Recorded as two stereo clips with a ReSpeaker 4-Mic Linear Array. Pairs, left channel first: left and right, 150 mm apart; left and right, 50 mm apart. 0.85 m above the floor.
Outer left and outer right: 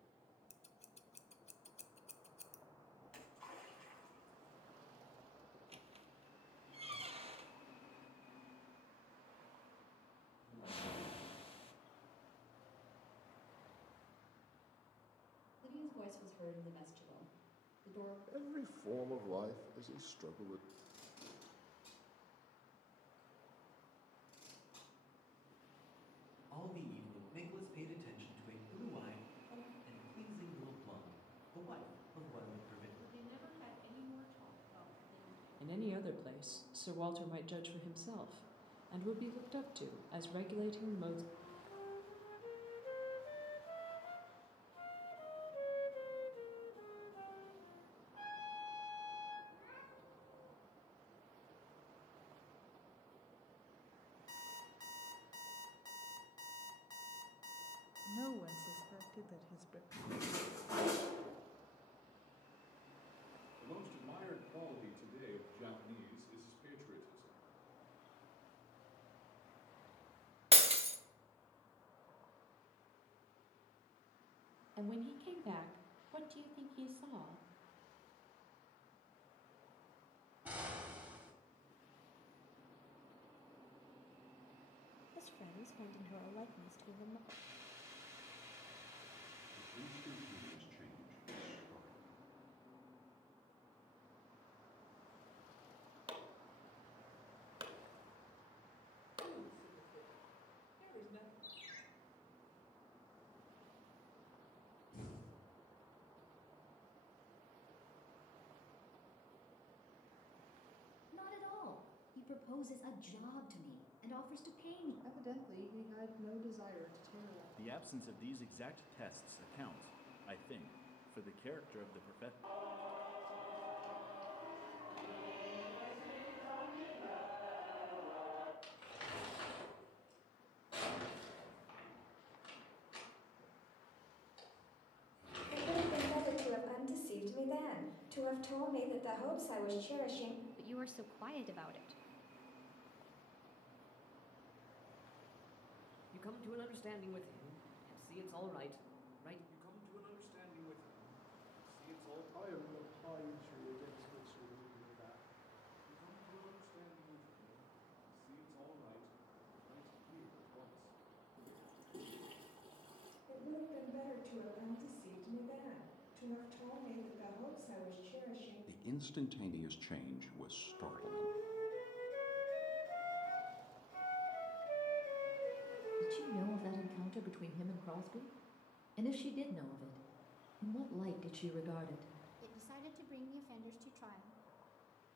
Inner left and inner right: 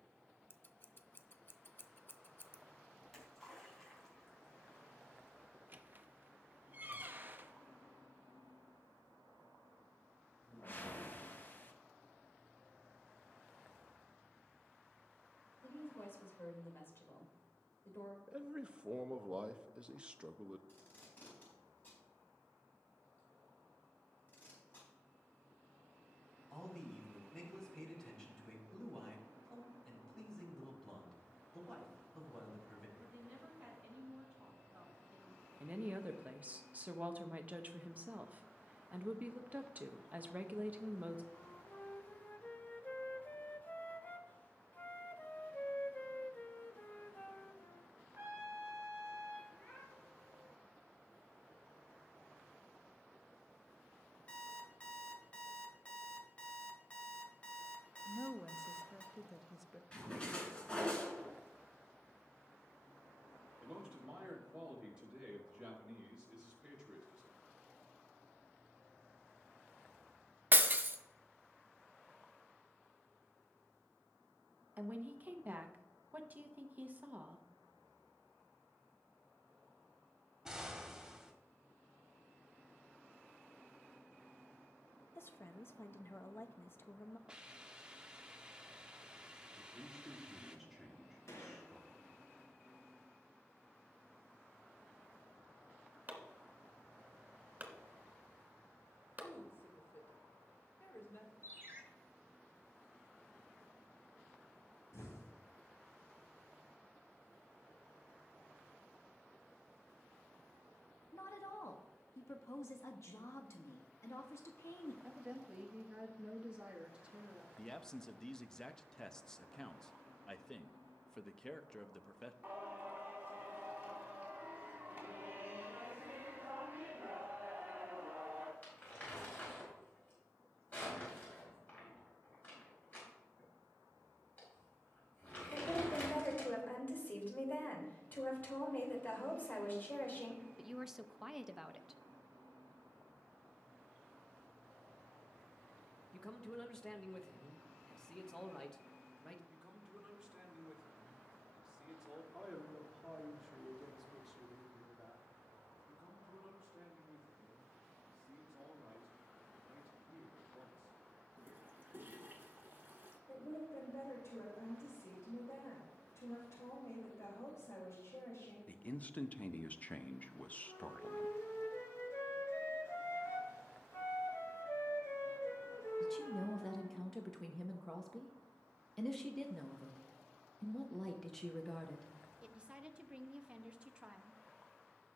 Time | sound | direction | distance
0.5 | scissors | 45° left (ahead or behind) | 0.6 m
3.0 | a splash | 5° left (ahead or behind) | 4 m
5.5 | a squeak | 40° right (ahead or behind) | 0.6 m
10.4 | a whoosh | 40° left (ahead or behind) | 0.8 m
15.6 | a woman speaking | 55° left (ahead or behind) | 2.5 m
18.3 | a man speaking | 25° right (ahead or behind) | 0.5 m
20.7 | tape being pulled | 40° left (ahead or behind) | 4.5 m
26.5 | a man speaking | 10° left (ahead or behind) | 4.5 m
33.0 | a woman speaking | 20° right (ahead or behind) | 4.5 m
35.6 | a woman speaking | 35° right (ahead or behind) | 0.7 m
41.3 | a flute | 40° left (ahead or behind) | 0.7 m
48.1 | a trumpet | 50° right (ahead or behind) | 3.5 m
49.5 | a cat meowing | 25° left (ahead or behind) | 4.5 m
54.3 | an alarm clock | 30° left (ahead or behind) | 2 m
58.0 | a woman speaking | centre (ahead or behind) | 0.6 m
59.9 | a splash | 20° left (ahead or behind) | 3 m
63.6 | a man speaking | 15° right (ahead or behind) | 5 m
70.5 | breaking glass | 40° right (ahead or behind) | 0.8 m
74.8 | a woman speaking | 40° right (ahead or behind) | 1.0 m
80.5 | an explosion | 10° right (ahead or behind) | 1.7 m
85.2 | a woman speaking | 50° left (ahead or behind) | 0.7 m
87.3 | a hiss | 20° right (ahead or behind) | 1.0 m
89.6 | a man speaking | 5° right (ahead or behind) | 1.4 m
91.3 | a gunshot | 80° left | 3.5 m
96.1 | chopping | 35° right (ahead or behind) | 1.6 m
99.2 | a woman speaking | 55° left (ahead or behind) | 2 m
101.4 | a ringtone | 50° right (ahead or behind) | 3 m
104.9 | an explosion | 85° left | 3.5 m
111.1 | a woman speaking | 65° left (ahead or behind) | 0.9 m
115.0 | a woman speaking | 20° right (ahead or behind) | 1.4 m
117.6 | a man speaking | 10° left (ahead or behind) | 0.6 m
122.4 | singing | 40° right (ahead or behind) | 2.5 m
128.6 | crumpling | 35° left (ahead or behind) | 5 m
135.5 | a woman speaking | 40° left (ahead or behind) | 2.5 m
140.6 | a woman speaking | 10° right (ahead or behind) | 0.6 m
146.1 | a man speaking | 10° left (ahead or behind) | 0.9 m
149.5 | a man speaking | 15° right (ahead or behind) | 2 m
152.3 | a man speaking | centre (ahead or behind) | 1.8 m
155.9 | a man speaking | 20° right (ahead or behind) | 5 m
161.4 | a toilet flushing | 40° right (ahead or behind) | 1.6 m
163.3 | a woman speaking | 80° left | 3 m
168.7 | a man speaking | 30° left (ahead or behind) | 0.6 m
170.7 | a flute | 60° left (ahead or behind) | 3 m
176.0 | a woman speaking | 5° left (ahead or behind) | 0.8 m
182.4 | a woman speaking | 20° right (ahead or behind) | 0.9 m